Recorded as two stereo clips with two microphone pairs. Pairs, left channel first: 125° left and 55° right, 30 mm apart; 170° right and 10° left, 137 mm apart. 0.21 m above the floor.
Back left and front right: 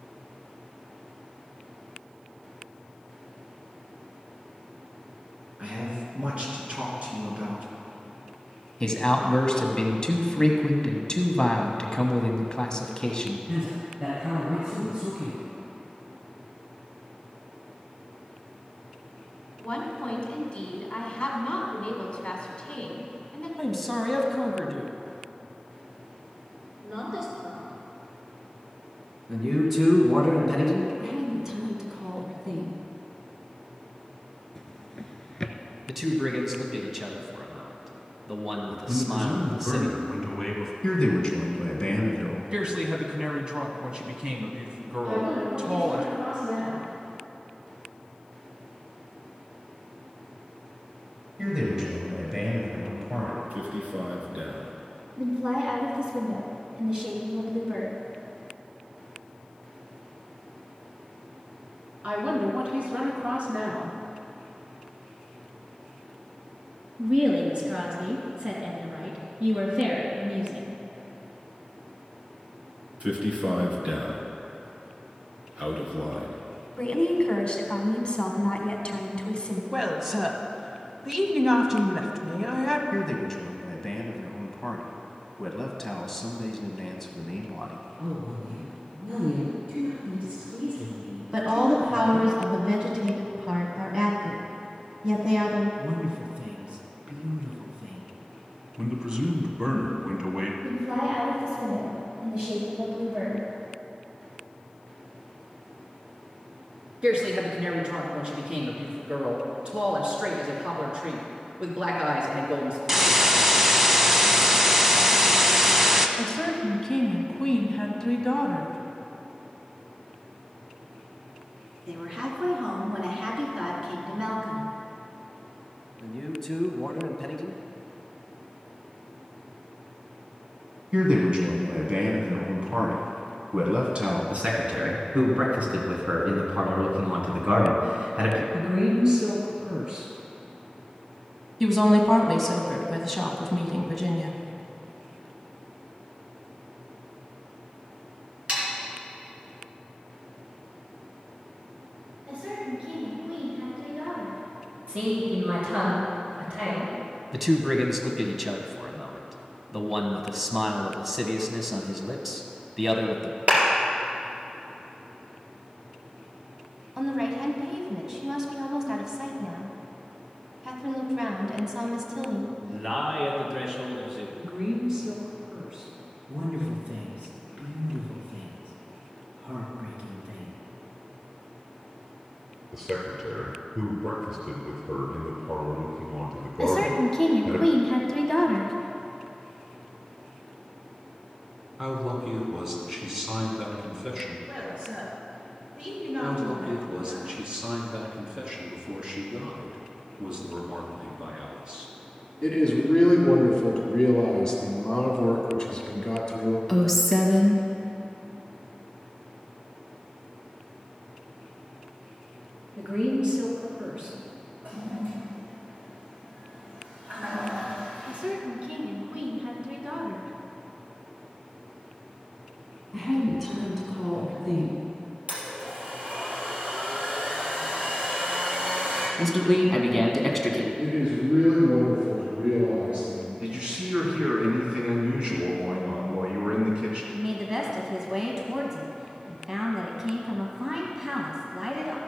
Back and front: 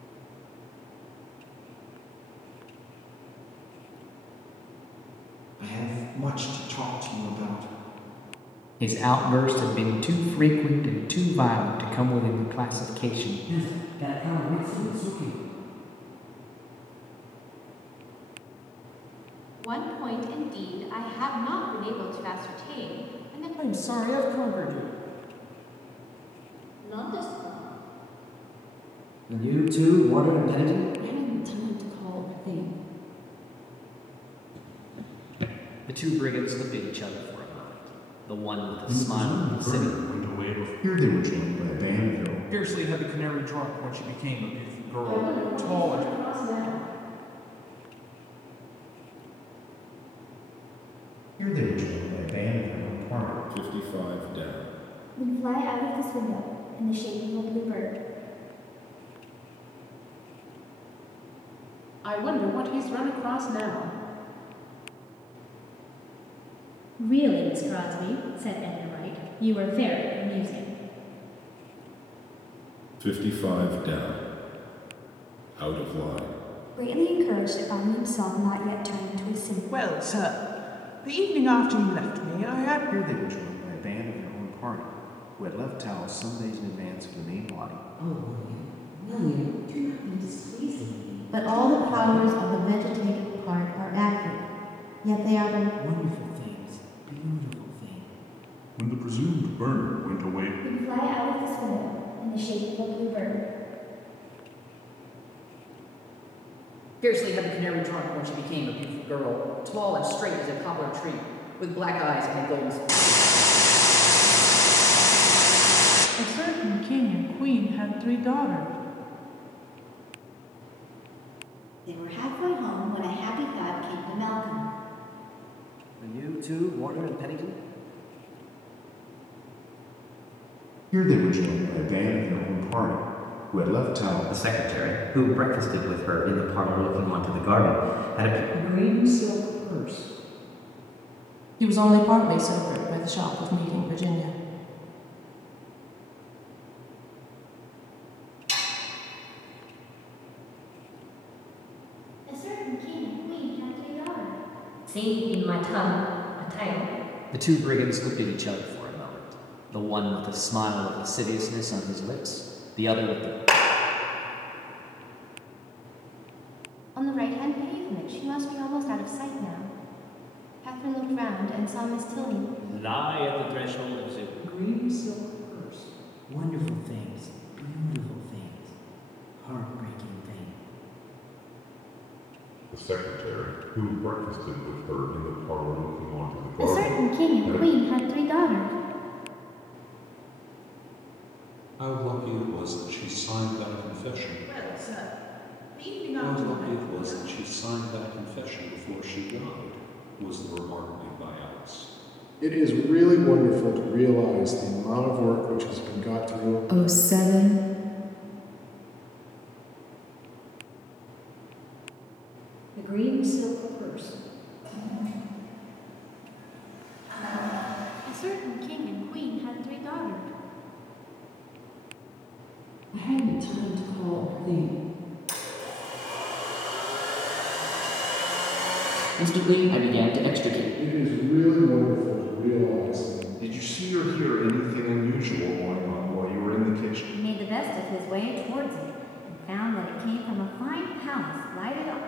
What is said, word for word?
I have much to talk to you about. His outbursts had been too frequent and too violent to come within the classification. Yes, that kind of makes sense, okay. One point, indeed, I have not been able to ascertain, and that I'm sorry I've conquered you. Not this one. And you too, water and painting? I haven't time to call a thing. The two brigands looked at each other for a moment. The one with the smile on the city. Went away before. Here they were joined by a band girl. Fiercely had the canary drunk when she became a beautiful girl. Tall and Here they were joined by a band girl apart. Fifty-five down. Then fly out of this window in the shape of the bird. I wonder what he's run across now. Really, Miss Crosby, said Edna Wright, you are very amusing. Fifty-five down. Out of line. Greatly encouraged to find himself not yet turned into a sin. Well, sir, the evening after you left me, I had... Here they were joined by a band of their own party, who had left Taos some days in advance of the main body. Oh, William, do not be displeasing. But all the powers of the vegetative part are active, yet they are the wonderful things, beautiful things. When the presumed burner went away, we fly out of this window in the shape of a blue bird. Fiercely had the canary drunk when she became a beautiful girl, tall and straight as a poplar tree, with black eyes and a golden spoon. A certain king and queen had three daughters. They were halfway home when a happy thought came to Malcolm. And you too, Warner and Pennington? Here they were joined by a band of their own party, who had left town. The secretary, who breakfasted with her in the parlor looking onto the garden, had a green silk purse. He was only partly sobered by the shock of meeting Virginia. A certain king and queen had three daughters. See, in my tongue, a title. The two brigands looked at each other for a moment. The one with a smile of lasciviousness on his lips, the other with the... On the right-hand pavement, she must be almost out of sight now. Catherine looked round and saw Miss Tilney lie at the threshold and say, green silk purse. Wonderful things, beautiful things, heartbreaking things. The secretary, who breakfasted with her in the parlor looking onto the garden. A certain king and queen had three daughters. How lucky it was that she signed that confession. Well, sir, the evening after How lucky it was that she signed that confession before she died, was the remark made by Alice. It is really wonderful to realize the amount of work which has been got through. Oh, seven. The green silk purse. A certain king and queen had three daughters. I hadn't time to call a thing. Instantly, I began to extricate. It is really wonderful to realize that. Did you see or hear anything unusual going on while you were in the kitchen? He made the best of his way towards it, and found that it came from a fine palace lighted up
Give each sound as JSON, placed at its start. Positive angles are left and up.
{"t": 5.6, "sound": "a man speaking", "azimuth_deg": -30, "distance_m": 2.5}
{"t": 8.8, "sound": "a man speaking", "azimuth_deg": 125, "distance_m": 1.1}
{"t": 13.5, "sound": "a man speaking", "azimuth_deg": 0, "distance_m": 3.0}
{"t": 19.6, "sound": "a woman speaking", "azimuth_deg": 110, "distance_m": 1.7}
{"t": 23.6, "sound": "a man speaking", "azimuth_deg": -150, "distance_m": 1.1}
{"t": 26.8, "sound": "a woman speaking", "azimuth_deg": -120, "distance_m": 3.0}
{"t": 29.3, "sound": "a man speaking", "azimuth_deg": 30, "distance_m": 2.0}
{"t": 31.0, "sound": "a woman speaking", "azimuth_deg": 15, "distance_m": 1.5}
{"t": 34.5, "sound": "a drawer", "azimuth_deg": 55, "distance_m": 0.7}
{"t": 35.9, "sound": "a man speaking", "azimuth_deg": -115, "distance_m": 1.2}
{"t": 38.9, "sound": "a man speaking", "azimuth_deg": -130, "distance_m": 2.0}
{"t": 40.8, "sound": "a man speaking", "azimuth_deg": 60, "distance_m": 1.6}
{"t": 42.5, "sound": "a man speaking", "azimuth_deg": -40, "distance_m": 1.3}
{"t": 45.0, "sound": "a woman speaking", "azimuth_deg": -15, "distance_m": 3.0}
{"t": 51.4, "sound": "a man speaking", "azimuth_deg": -120, "distance_m": 3.0}
{"t": 53.5, "sound": "a man speaking", "azimuth_deg": -40, "distance_m": 2.5}
{"t": 55.2, "sound": "a woman speaking", "azimuth_deg": -100, "distance_m": 2.0}
{"t": 62.0, "sound": "a woman speaking", "azimuth_deg": -85, "distance_m": 2.0}
{"t": 67.0, "sound": "a woman speaking", "azimuth_deg": -100, "distance_m": 2.5}
{"t": 73.0, "sound": "a man speaking", "azimuth_deg": -45, "distance_m": 2.0}
{"t": 76.8, "sound": "a woman speaking", "azimuth_deg": 150, "distance_m": 1.2}
{"t": 79.7, "sound": "a woman speaking", "azimuth_deg": -95, "distance_m": 0.9}
{"t": 82.9, "sound": "a man speaking", "azimuth_deg": 55, "distance_m": 1.1}
{"t": 88.0, "sound": "a woman speaking", "azimuth_deg": -45, "distance_m": 3.0}
{"t": 91.3, "sound": "a woman speaking", "azimuth_deg": -35, "distance_m": 1.2}
{"t": 95.8, "sound": "a man speaking", "azimuth_deg": -30, "distance_m": 1.7}
{"t": 98.8, "sound": "a man speaking", "azimuth_deg": -30, "distance_m": 1.4}
{"t": 100.6, "sound": "a woman speaking", "azimuth_deg": -80, "distance_m": 2.5}
{"t": 107.0, "sound": "a man speaking", "azimuth_deg": -105, "distance_m": 2.0}
{"t": 112.9, "sound": "a hiss", "azimuth_deg": -125, "distance_m": 0.7}
{"t": 116.2, "sound": "a woman speaking", "azimuth_deg": 115, "distance_m": 1.2}
{"t": 121.9, "sound": "a woman speaking", "azimuth_deg": 0, "distance_m": 2.0}
{"t": 126.0, "sound": "a man speaking", "azimuth_deg": 60, "distance_m": 1.0}
{"t": 130.9, "sound": "a man speaking", "azimuth_deg": -35, "distance_m": 1.5}
{"t": 134.3, "sound": "a man speaking", "azimuth_deg": -60, "distance_m": 2.0}
{"t": 138.5, "sound": "a woman speaking", "azimuth_deg": 5, "distance_m": 3.5}
{"t": 141.6, "sound": "a woman speaking", "azimuth_deg": 40, "distance_m": 1.4}
{"t": 148.5, "sound": "sawing", "azimuth_deg": -20, "distance_m": 2.5}
{"t": 152.3, "sound": "a woman speaking", "azimuth_deg": -5, "distance_m": 3.5}
{"t": 154.9, "sound": "a woman speaking", "azimuth_deg": -75, "distance_m": 3.5}
{"t": 157.3, "sound": "a man speaking", "azimuth_deg": 20, "distance_m": 1.0}
{"t": 163.5, "sound": "a clap", "azimuth_deg": -80, "distance_m": 3.5}
{"t": 167.0, "sound": "a woman speaking", "azimuth_deg": -55, "distance_m": 1.0}
{"t": 172.6, "sound": "a man speaking", "azimuth_deg": -80, "distance_m": 1.6}
{"t": 174.4, "sound": "a woman speaking", "azimuth_deg": -120, "distance_m": 2.0}
{"t": 176.3, "sound": "a man speaking", "azimuth_deg": -85, "distance_m": 2.5}
{"t": 182.7, "sound": "a man speaking", "azimuth_deg": -130, "distance_m": 3.0}
{"t": 186.6, "sound": "a woman speaking", "azimuth_deg": 60, "distance_m": 1.0}
{"t": 191.8, "sound": "a man speaking", "azimuth_deg": 10, "distance_m": 2.0}
{"t": 194.5, "sound": "a woman speaking", "azimuth_deg": -90, "distance_m": 3.5}
{"t": 196.2, "sound": "a man speaking", "azimuth_deg": -5, "distance_m": 2.0}
{"t": 202.4, "sound": "a man speaking", "azimuth_deg": 100, "distance_m": 1.8}
{"t": 206.7, "sound": "a woman speaking", "azimuth_deg": 50, "distance_m": 1.1}
{"t": 212.8, "sound": "a woman speaking", "azimuth_deg": -10, "distance_m": 2.5}
{"t": 214.6, "sound": "a toilet flushing", "azimuth_deg": -30, "distance_m": 4.0}
{"t": 218.1, "sound": "a woman speaking", "azimuth_deg": -85, "distance_m": 1.6}
{"t": 222.9, "sound": "a woman speaking", "azimuth_deg": -145, "distance_m": 1.9}
{"t": 225.3, "sound": "a blender", "azimuth_deg": -20, "distance_m": 3.5}
{"t": 229.2, "sound": "a man speaking", "azimuth_deg": 40, "distance_m": 1.4}
{"t": 230.8, "sound": "a man speaking", "azimuth_deg": -20, "distance_m": 3.5}
{"t": 233.4, "sound": "a man speaking", "azimuth_deg": -20, "distance_m": 2.5}
{"t": 237.1, "sound": "a woman speaking", "azimuth_deg": -110, "distance_m": 1.1}